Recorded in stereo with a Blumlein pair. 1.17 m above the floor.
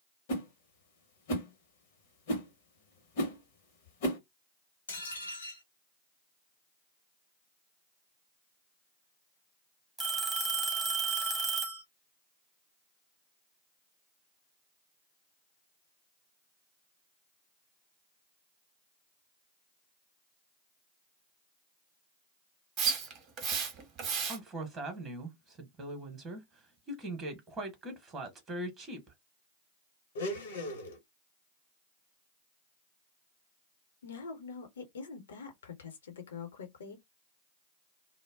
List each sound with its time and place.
0.3 s a whoosh: 55° left, 0.9 m
4.9 s dishes clattering: 70° left, 1.0 m
10.0 s a phone ringing: 10° right, 0.8 m
22.8 s a splash: 35° right, 0.9 m
24.3 s a woman speaking: 25° right, 0.8 m
30.1 s a blender: 65° left, 1.0 m
34.0 s a woman speaking: 65° left, 0.8 m